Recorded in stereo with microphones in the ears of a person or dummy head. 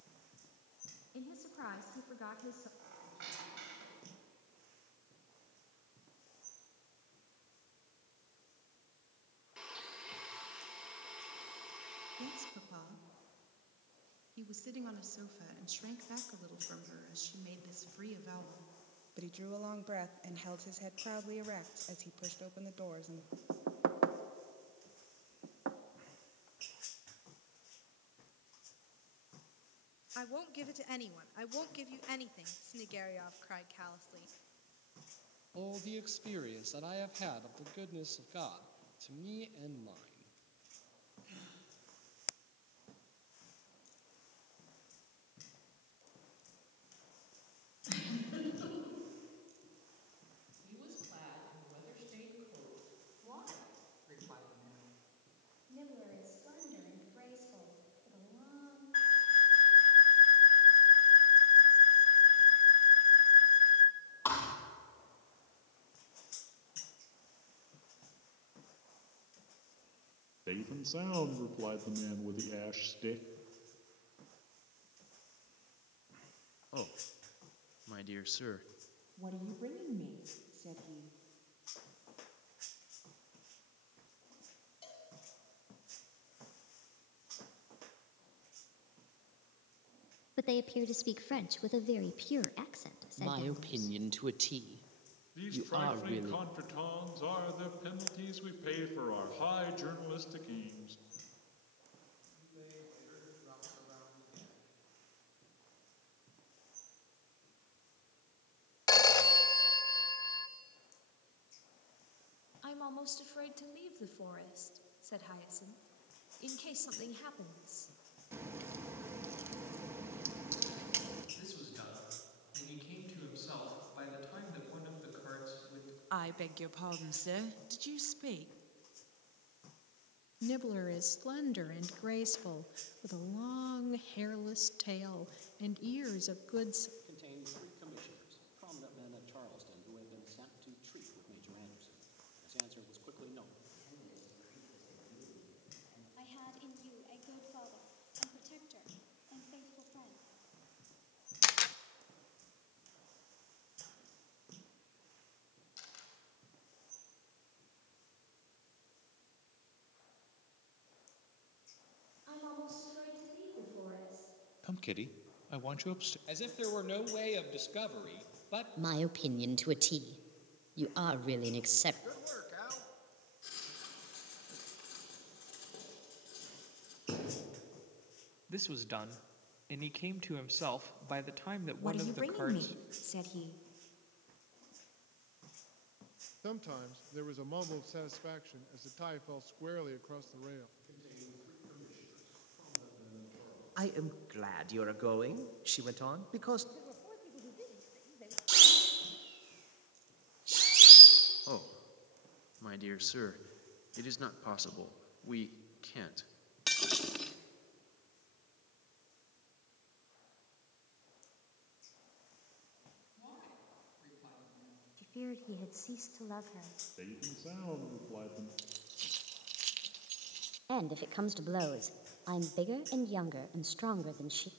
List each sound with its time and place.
1.1 s a woman speaking: 75° left (ahead or behind), 1.7 m
2.8 s a squeak: 65° right (ahead or behind), 4.5 m
9.6 s a blender: 5° right (ahead or behind), 2 m
12.2 s a woman speaking: 70° right (ahead or behind), 2.5 m
19.2 s a woman speaking: 30° right (ahead or behind), 0.9 m
23.3 s knocking: 85° right, 0.8 m
30.1 s a woman speaking: 65° left (ahead or behind), 0.7 m
35.5 s a man speaking: 35° right (ahead or behind), 0.8 m
41.2 s a gasp: 60° right (ahead or behind), 5 m
47.9 s a giggle: 65° left (ahead or behind), 7.5 m
50.6 s a woman speaking: 50° right (ahead or behind), 7 m
53.2 s a woman speaking: 20° right (ahead or behind), 5 m
55.7 s a woman speaking: 15° right (ahead or behind), 7.5 m
58.9 s a flute: 35° left (ahead or behind), 0.7 m
64.2 s a thud: 10° left (ahead or behind), 6 m
70.5 s a man speaking: 20° right (ahead or behind), 1.6 m
76.7 s a man speaking: 70° left (ahead or behind), 0.7 m
79.2 s a woman speaking: 35° right (ahead or behind), 2 m
84.8 s a cowbell: 30° left (ahead or behind), 3 m
90.4 s a woman speaking: 60° left (ahead or behind), 0.5 m
93.2 s a woman speaking: 40° right (ahead or behind), 0.8 m
95.3 s a man speaking: 80° left, 2.5 m
102.2 s a man speaking: 35° right (ahead or behind), 8 m
108.9 s a phone ringing: 20° left (ahead or behind), 1.2 m
112.6 s a woman speaking: 85° left, 1.9 m
118.3 s a crack: 15° right (ahead or behind), 1.7 m
121.3 s a man speaking: 75° left (ahead or behind), 8.5 m
126.1 s a woman speaking: 75° right (ahead or behind), 0.9 m
130.4 s a woman speaking: 80° left, 0.8 m
137.0 s a man speaking: 30° right (ahead or behind), 2.5 m
143.6 s a man speaking: 35° left (ahead or behind), 8 m
146.2 s a woman speaking: 40° left (ahead or behind), 3 m
151.4 s a camera shutter: 50° left (ahead or behind), 0.5 m
155.8 s a camera shutter: 80° left, 5 m
162.3 s a woman speaking: 85° right, 5 m
164.6 s a man speaking: 35° left (ahead or behind), 0.9 m
166.3 s a man speaking: 40° left (ahead or behind), 1.9 m
168.8 s a woman speaking: 35° right (ahead or behind), 0.9 m
172.0 s a man speaking: 85° left, 2 m
173.4 s writing: 60° left (ahead or behind), 5 m
177.1 s a thud: 20° left (ahead or behind), 5 m
178.5 s a man speaking: 15° right (ahead or behind), 0.9 m
181.8 s a woman speaking: 80° left, 1.3 m
186.4 s a man speaking: 55° right (ahead or behind), 0.5 m
190.8 s a man speaking: 85° right, 5 m
193.8 s a man speaking: 70° right (ahead or behind), 0.8 m
196.7 s a woman speaking: 10° left (ahead or behind), 2 m
198.5 s a siren: 70° right (ahead or behind), 5 m; by 201.2 s 45° right (ahead or behind), 5.5 m
201.5 s a man speaking: 70° left (ahead or behind), 1.0 m
206.7 s breaking glass: centre (ahead or behind), 1.7 m
213.2 s a woman speaking: 55° left (ahead or behind), 9.5 m
215.0 s a woman speaking: 15° left (ahead or behind), 1.3 m
217.0 s a man speaking: centre (ahead or behind), 2.5 m
218.6 s keys jangling: 45° right (ahead or behind), 1.0 m
220.7 s a woman speaking: 30° right (ahead or behind), 0.6 m